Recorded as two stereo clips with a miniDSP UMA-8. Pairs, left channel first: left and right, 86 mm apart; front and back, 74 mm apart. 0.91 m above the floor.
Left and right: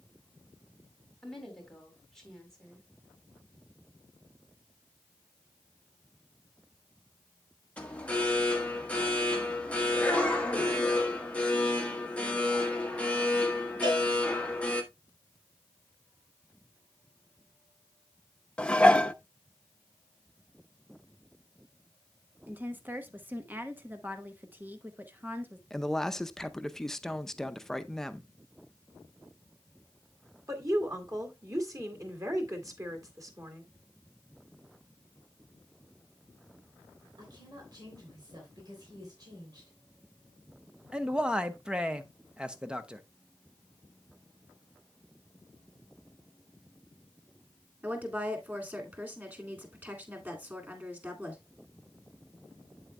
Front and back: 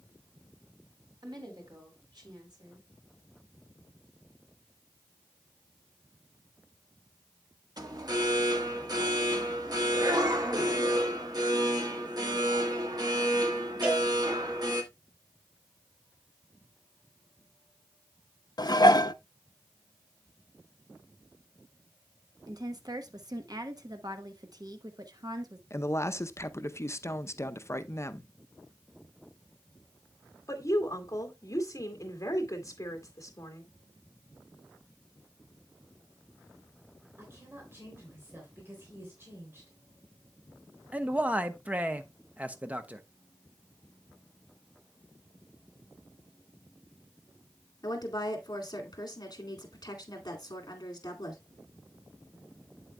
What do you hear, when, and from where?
1.2 s a woman speaking: 175° left, 3.5 m
7.8 s an alarm: 165° left, 1.4 m
13.8 s a cowbell: 115° right, 6 m
18.6 s dishes clattering: 15° left, 0.5 m
22.5 s a woman speaking: 155° right, 0.9 m
25.7 s a woman speaking: 5° left, 0.5 m
30.5 s a woman speaking: 45° right, 2 m
37.2 s a woman speaking: 125° right, 3 m
40.9 s a man speaking: 150° right, 0.7 m
47.8 s a woman speaking: 25° right, 2 m